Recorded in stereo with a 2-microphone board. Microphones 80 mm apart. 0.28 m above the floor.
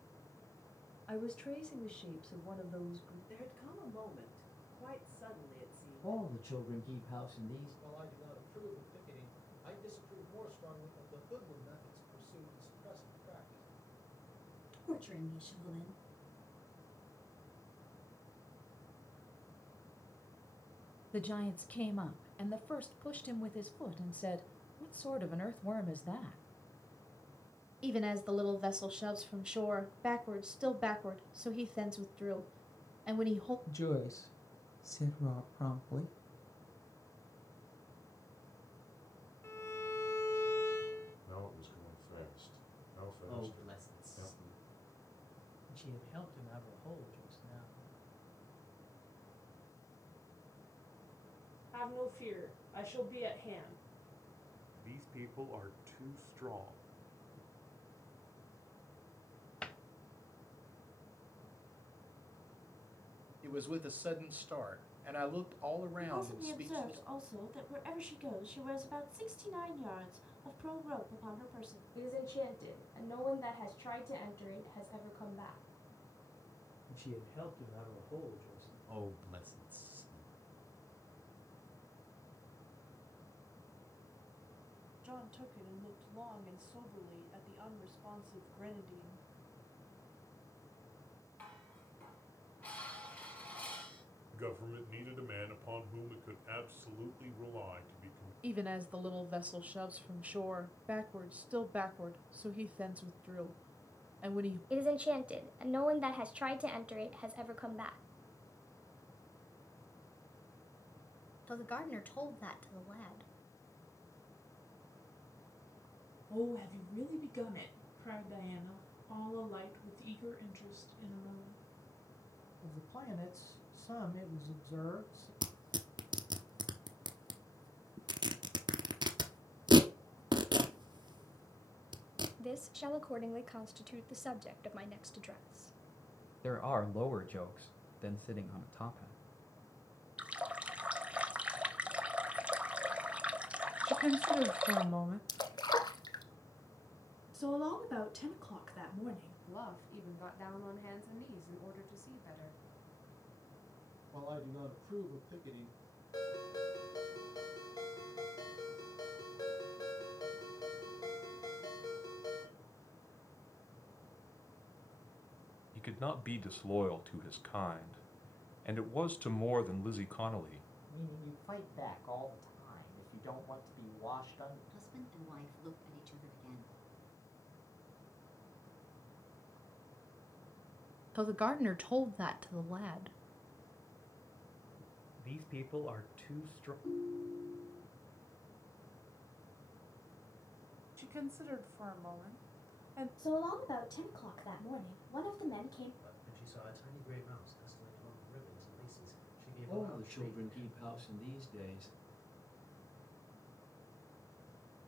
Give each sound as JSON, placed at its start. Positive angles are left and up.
{"t": 1.1, "sound": "a woman speaking", "side_deg": 15, "distance_m": 1.9}
{"t": 3.3, "sound": "a woman speaking", "side_deg": 20, "distance_m": 5.0}
{"t": 6.0, "sound": "a man speaking", "side_deg": 35, "distance_m": 2.0}
{"t": 7.8, "sound": "a man speaking", "side_deg": 15, "distance_m": 5.5}
{"t": 14.7, "sound": "a woman speaking", "side_deg": 15, "distance_m": 3.5}
{"t": 21.1, "sound": "a woman speaking", "side_deg": 20, "distance_m": 1.0}
{"t": 27.8, "sound": "a woman speaking", "side_deg": -10, "distance_m": 1.3}
{"t": 33.7, "sound": "a woman speaking", "side_deg": 40, "distance_m": 1.2}
{"t": 39.4, "sound": "a violin", "side_deg": 35, "distance_m": 0.5}
{"t": 41.3, "sound": "a man speaking", "side_deg": 65, "distance_m": 2.0}
{"t": 43.3, "sound": "a man speaking", "side_deg": 5, "distance_m": 2.5}
{"t": 45.7, "sound": "a man speaking", "side_deg": 10, "distance_m": 2.0}
{"t": 51.7, "sound": "a woman speaking", "side_deg": 35, "distance_m": 5.0}
{"t": 54.8, "sound": "a man speaking", "side_deg": -35, "distance_m": 1.1}
{"t": 59.6, "sound": "a cupboard door", "side_deg": 10, "distance_m": 0.7}
{"t": 63.4, "sound": "a man speaking", "side_deg": -20, "distance_m": 1.2}
{"t": 66.0, "sound": "a woman speaking", "side_deg": -10, "distance_m": 2.5}
{"t": 72.0, "sound": "a woman speaking", "side_deg": 35, "distance_m": 1.7}
{"t": 76.9, "sound": "a man speaking", "side_deg": 35, "distance_m": 4.5}
{"t": 78.9, "sound": "a man speaking", "side_deg": -20, "distance_m": 1.7}
{"t": 85.0, "sound": "a woman speaking", "side_deg": -10, "distance_m": 2.5}
{"t": 91.4, "sound": "dishes clattering", "side_deg": 20, "distance_m": 3.5}
{"t": 94.3, "sound": "a man speaking", "side_deg": -30, "distance_m": 1.5}
{"t": 98.4, "sound": "a woman speaking", "side_deg": -20, "distance_m": 1.0}
{"t": 104.7, "sound": "a woman speaking", "side_deg": -15, "distance_m": 1.2}
{"t": 111.5, "sound": "a woman speaking", "side_deg": 20, "distance_m": 1.2}
{"t": 116.3, "sound": "a woman speaking", "side_deg": 40, "distance_m": 4.5}
{"t": 122.6, "sound": "a man speaking", "side_deg": 40, "distance_m": 1.9}
{"t": 125.4, "sound": "tearing paper", "side_deg": -70, "distance_m": 0.9}
{"t": 132.4, "sound": "a woman speaking", "side_deg": -5, "distance_m": 1.1}
{"t": 136.4, "sound": "a man speaking", "side_deg": 20, "distance_m": 1.1}
{"t": 140.2, "sound": "a running tap", "side_deg": -15, "distance_m": 0.6}
{"t": 143.8, "sound": "a woman speaking", "side_deg": -5, "distance_m": 1.0}
{"t": 145.3, "sound": "a splash", "side_deg": 60, "distance_m": 0.8}
{"t": 147.3, "sound": "a woman speaking", "side_deg": -5, "distance_m": 3.5}
{"t": 149.5, "sound": "a woman speaking", "side_deg": 35, "distance_m": 2.0}
{"t": 154.1, "sound": "a man speaking", "side_deg": -40, "distance_m": 1.9}
{"t": 156.1, "sound": "a ringtone", "side_deg": 50, "distance_m": 3.0}
{"t": 165.8, "sound": "a man speaking", "side_deg": 20, "distance_m": 1.0}
{"t": 170.9, "sound": "a man speaking", "side_deg": 50, "distance_m": 2.0}
{"t": 174.7, "sound": "a woman speaking", "side_deg": -5, "distance_m": 3.0}
{"t": 181.2, "sound": "a woman speaking", "side_deg": -20, "distance_m": 0.9}
{"t": 185.2, "sound": "a man speaking", "side_deg": 15, "distance_m": 0.9}
{"t": 186.8, "sound": "a ringtone", "side_deg": 40, "distance_m": 1.7}
{"t": 191.0, "sound": "a woman speaking", "side_deg": -35, "distance_m": 1.3}
{"t": 193.2, "sound": "a woman speaking", "side_deg": 55, "distance_m": 1.4}
{"t": 196.0, "sound": "a man speaking", "side_deg": 25, "distance_m": 5.5}
{"t": 199.7, "sound": "a man speaking", "side_deg": 10, "distance_m": 3.5}